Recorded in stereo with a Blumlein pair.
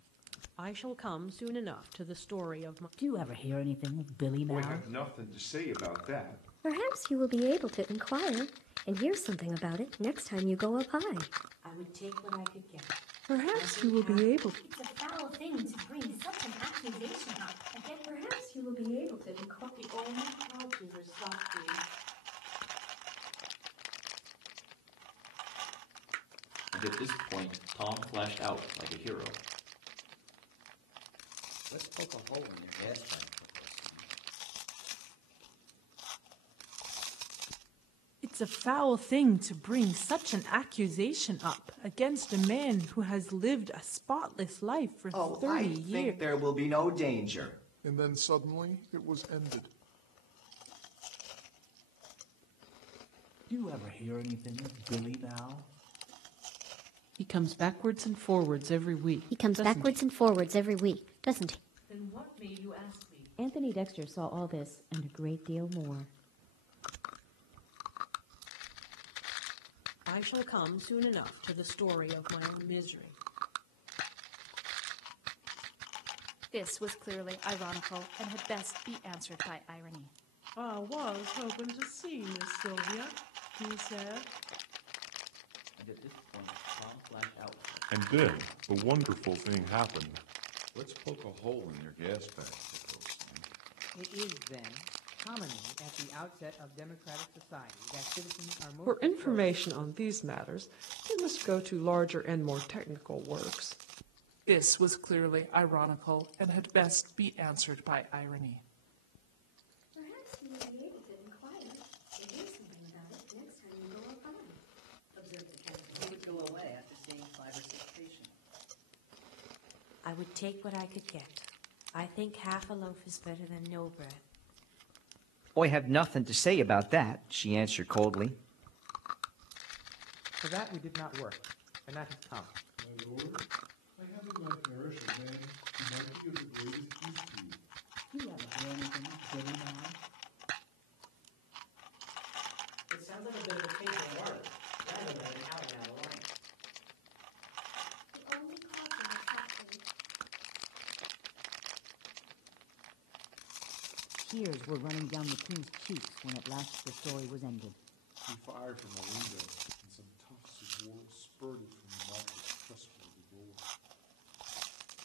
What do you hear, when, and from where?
0.6 s a woman speaking: 5° right, 1.0 m
3.0 s a man speaking: 20° left, 1.2 m
4.5 s a man speaking: 20° left, 4 m
6.6 s a woman speaking: straight ahead, 0.9 m
11.6 s a woman speaking: straight ahead, 5.5 m
13.3 s a woman speaking: 40° right, 0.6 m
14.6 s a woman speaking: 10° right, 9.5 m
18.1 s a woman speaking: 20° left, 9.5 m
19.8 s a woman speaking: 15° left, 6.5 m
26.7 s a man speaking: 25° left, 4.5 m
31.7 s a man speaking: 65° left, 1.5 m
38.2 s a woman speaking: 15° right, 0.8 m
45.1 s a man speaking: 5° left, 3.5 m
47.8 s a woman speaking: 65° right, 0.5 m
53.5 s a man speaking: 5° left, 2.5 m
57.2 s a woman speaking: 30° right, 0.9 m
59.3 s a woman speaking: 20° right, 0.6 m
61.9 s a woman speaking: 30° left, 8 m
63.4 s a woman speaking: straight ahead, 0.9 m
70.1 s a woman speaking: 70° left, 0.5 m
76.5 s a woman speaking: straight ahead, 0.9 m
80.6 s a woman speaking: 15° left, 2 m
85.8 s a man speaking: 65° left, 1.5 m
87.9 s a man speaking: 55° right, 0.8 m
90.8 s a man speaking: 55° right, 1.3 m
94.0 s a man speaking: 10° left, 1.3 m
98.9 s a woman speaking: 25° right, 1.0 m
104.5 s a woman speaking: 70° right, 0.5 m
110.0 s a woman speaking: 65° left, 4 m
115.9 s a man speaking: 65° right, 3 m
120.0 s a woman speaking: 45° left, 1.5 m
125.6 s a man speaking: 20° right, 0.7 m
130.4 s a man speaking: 20° left, 1.5 m
132.8 s a man speaking: 60° left, 4 m
138.1 s a man speaking: 15° left, 3.5 m
142.9 s a man speaking: 55° left, 7 m
148.1 s a woman speaking: 70° left, 2.5 m
154.2 s a man speaking: 40° left, 0.7 m
158.3 s a man speaking: 30° left, 3.5 m